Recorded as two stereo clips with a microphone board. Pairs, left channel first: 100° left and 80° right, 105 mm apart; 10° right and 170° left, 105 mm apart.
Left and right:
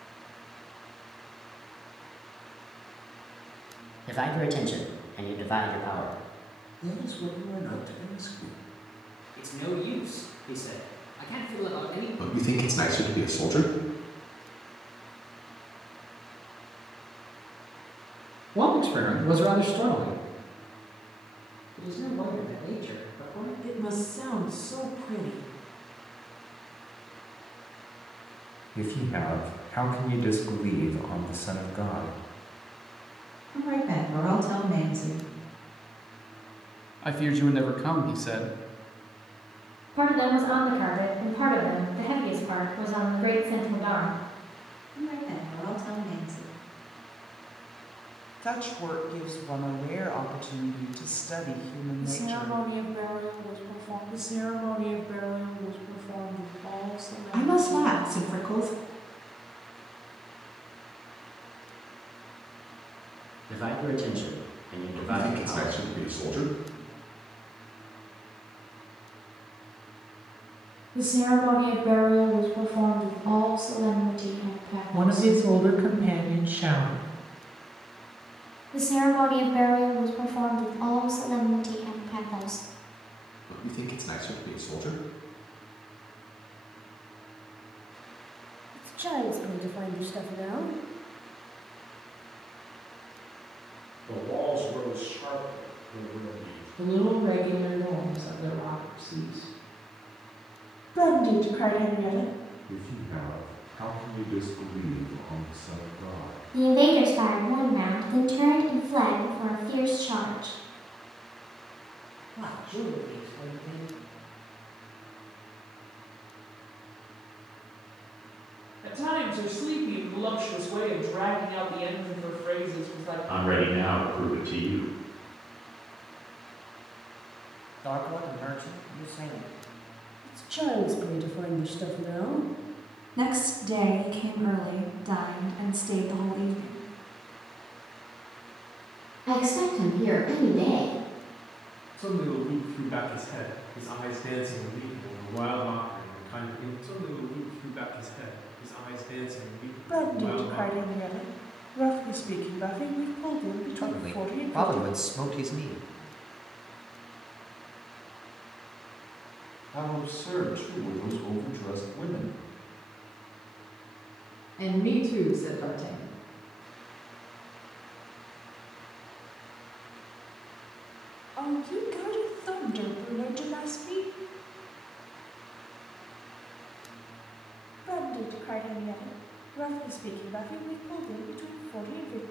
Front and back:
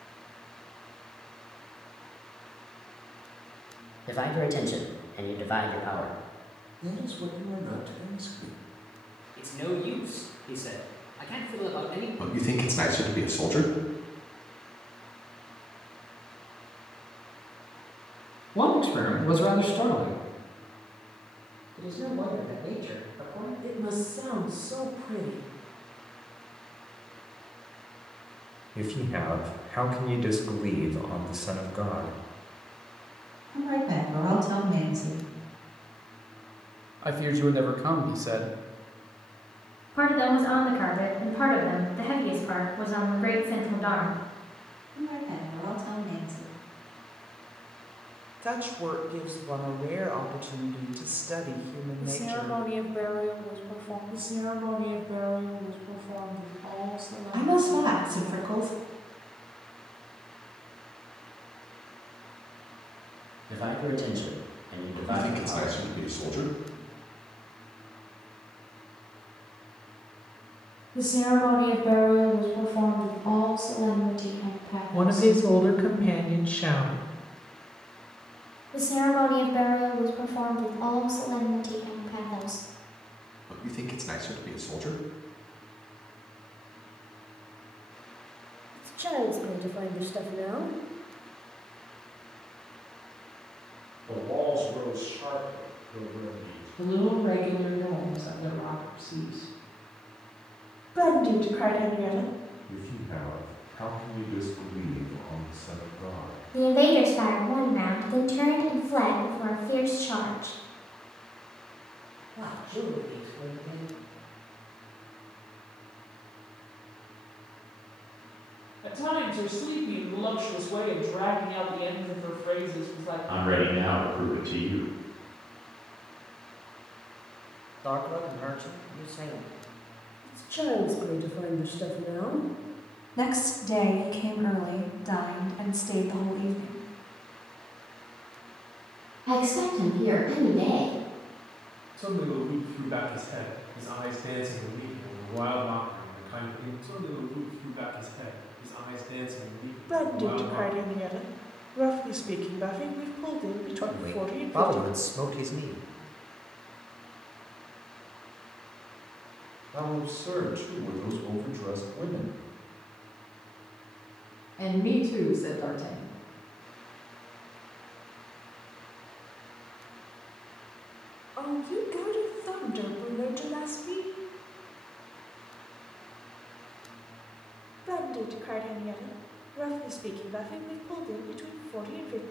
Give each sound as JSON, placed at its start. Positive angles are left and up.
{"t": 4.1, "sound": "a man speaking", "azimuth_deg": 5, "distance_m": 1.3}
{"t": 6.8, "sound": "a man speaking", "azimuth_deg": 150, "distance_m": 2.5}
{"t": 9.4, "sound": "a man speaking", "azimuth_deg": 55, "distance_m": 2.5}
{"t": 12.2, "sound": "a man speaking", "azimuth_deg": 55, "distance_m": 2.0}
{"t": 18.6, "sound": "a man speaking", "azimuth_deg": -40, "distance_m": 2.0}
{"t": 21.8, "sound": "a man speaking", "azimuth_deg": 145, "distance_m": 2.0}
{"t": 23.6, "sound": "a woman speaking", "azimuth_deg": 180, "distance_m": 1.5}
{"t": 28.8, "sound": "a man speaking", "azimuth_deg": 90, "distance_m": 1.3}
{"t": 33.5, "sound": "a woman speaking", "azimuth_deg": -140, "distance_m": 4.0}
{"t": 37.0, "sound": "a man speaking", "azimuth_deg": -175, "distance_m": 1.0}
{"t": 40.0, "sound": "a woman speaking", "azimuth_deg": -80, "distance_m": 3.5}
{"t": 45.0, "sound": "a woman speaking", "azimuth_deg": -165, "distance_m": 4.0}
{"t": 48.4, "sound": "a woman speaking", "azimuth_deg": 145, "distance_m": 0.9}
{"t": 52.0, "sound": "a woman speaking", "azimuth_deg": -80, "distance_m": 1.1}
{"t": 54.1, "sound": "a woman speaking", "azimuth_deg": -165, "distance_m": 2.5}
{"t": 57.3, "sound": "a woman speaking", "azimuth_deg": -165, "distance_m": 2.0}
{"t": 63.5, "sound": "a man speaking", "azimuth_deg": -155, "distance_m": 2.5}
{"t": 64.9, "sound": "a man speaking", "azimuth_deg": -5, "distance_m": 2.5}
{"t": 71.0, "sound": "a woman speaking", "azimuth_deg": -50, "distance_m": 2.5}
{"t": 74.9, "sound": "a woman speaking", "azimuth_deg": -60, "distance_m": 1.0}
{"t": 78.7, "sound": "a woman speaking", "azimuth_deg": 20, "distance_m": 2.0}
{"t": 83.5, "sound": "a man speaking", "azimuth_deg": 75, "distance_m": 2.0}
{"t": 88.8, "sound": "a woman speaking", "azimuth_deg": -135, "distance_m": 1.1}
{"t": 94.1, "sound": "a man speaking", "azimuth_deg": -135, "distance_m": 3.0}
{"t": 96.8, "sound": "a woman speaking", "azimuth_deg": -35, "distance_m": 3.5}
{"t": 101.0, "sound": "a woman speaking", "azimuth_deg": 65, "distance_m": 2.0}
{"t": 102.7, "sound": "a man speaking", "azimuth_deg": -55, "distance_m": 1.5}
{"t": 106.5, "sound": "a woman speaking", "azimuth_deg": -65, "distance_m": 1.6}
{"t": 112.4, "sound": "a man speaking", "azimuth_deg": -155, "distance_m": 2.0}
{"t": 118.8, "sound": "a woman speaking", "azimuth_deg": -20, "distance_m": 3.0}
{"t": 123.3, "sound": "a man speaking", "azimuth_deg": -140, "distance_m": 4.0}
{"t": 127.8, "sound": "a man speaking", "azimuth_deg": 55, "distance_m": 1.3}
{"t": 130.2, "sound": "a woman speaking", "azimuth_deg": 0, "distance_m": 1.1}
{"t": 133.2, "sound": "a woman speaking", "azimuth_deg": -55, "distance_m": 1.6}
{"t": 139.3, "sound": "a woman speaking", "azimuth_deg": -155, "distance_m": 3.5}
{"t": 142.0, "sound": "a man speaking", "azimuth_deg": 160, "distance_m": 1.7}
{"t": 146.8, "sound": "a man speaking", "azimuth_deg": -160, "distance_m": 4.0}
{"t": 149.9, "sound": "a woman speaking", "azimuth_deg": 105, "distance_m": 1.0}
{"t": 153.8, "sound": "a man speaking", "azimuth_deg": -155, "distance_m": 1.0}
{"t": 159.7, "sound": "a man speaking", "azimuth_deg": 140, "distance_m": 1.7}
{"t": 164.6, "sound": "a woman speaking", "azimuth_deg": 45, "distance_m": 1.7}
{"t": 171.4, "sound": "a woman speaking", "azimuth_deg": 30, "distance_m": 1.2}
{"t": 177.9, "sound": "a woman speaking", "azimuth_deg": 90, "distance_m": 1.1}